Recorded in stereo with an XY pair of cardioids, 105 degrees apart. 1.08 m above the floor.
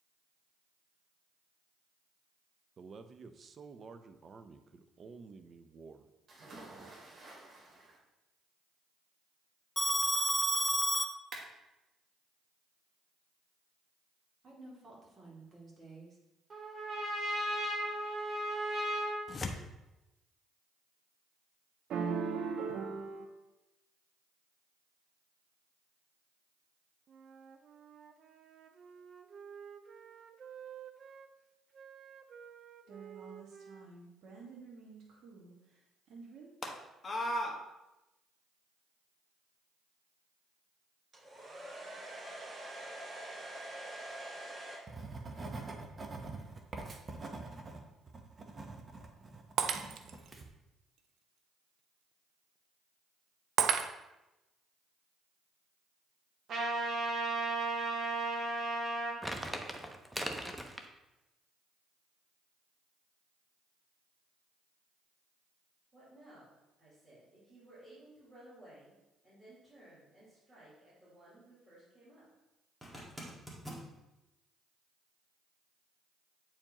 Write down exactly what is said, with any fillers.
The levy of so large an army could only mean war. I'd no fault to find with those days. During all this time, Brandon remained cool and really... Ah! What now? I said, if he were able to run away and then turn and strike at the one who first came up.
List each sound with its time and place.
2.8 s a man speaking: 40° right, 0.6 m
6.3 s a splash: 55° right, 2.5 m
9.8 s an alarm: straight ahead, 0.6 m
11.3 s a clap: 60° right, 1.5 m
14.4 s a woman speaking: 35° right, 2.5 m
16.5 s a trumpet: 35° right, 1.8 m
19.3 s tearing paper: 35° left, 0.7 m
21.9 s a piano: 65° right, 0.8 m
27.1 s a flute: 50° right, 0.5 m
32.9 s a woman speaking: 70° right, 1.5 m
36.6 s a scream: 35° left, 1.3 m
41.1 s a hair dryer: 30° right, 3 m
44.9 s writing: 25° right, 0.9 m
49.6 s breaking glass: 65° right, 0.5 m
56.5 s a trumpet: 55° right, 1.7 m
59.2 s crumpling: straight ahead, 0.7 m
65.9 s a woman speaking: 25° right, 3.5 m
72.8 s a zipper: straight ahead, 1.8 m